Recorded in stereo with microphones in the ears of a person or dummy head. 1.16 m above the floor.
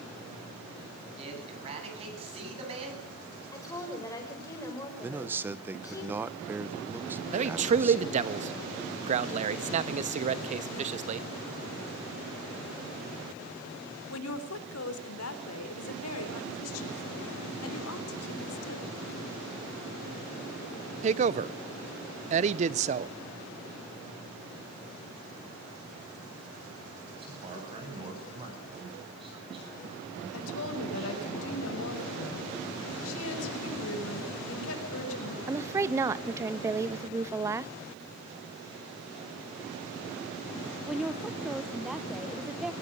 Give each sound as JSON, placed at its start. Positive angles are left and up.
{"t": 1.2, "sound": "a man speaking", "side_deg": -35, "distance_m": 9.5}
{"t": 3.5, "sound": "a woman speaking", "side_deg": 20, "distance_m": 5.5}
{"t": 5.0, "sound": "a man speaking", "side_deg": -10, "distance_m": 0.9}
{"t": 7.3, "sound": "a man speaking", "side_deg": -35, "distance_m": 1.2}
{"t": 14.1, "sound": "a woman speaking", "side_deg": 85, "distance_m": 4.0}
{"t": 21.0, "sound": "a woman speaking", "side_deg": -35, "distance_m": 0.6}
{"t": 27.1, "sound": "a man speaking", "side_deg": -30, "distance_m": 9.0}
{"t": 30.3, "sound": "a woman speaking", "side_deg": 80, "distance_m": 6.5}
{"t": 35.5, "sound": "a woman speaking", "side_deg": -15, "distance_m": 1.0}
{"t": 40.9, "sound": "a woman speaking", "side_deg": -5, "distance_m": 1.0}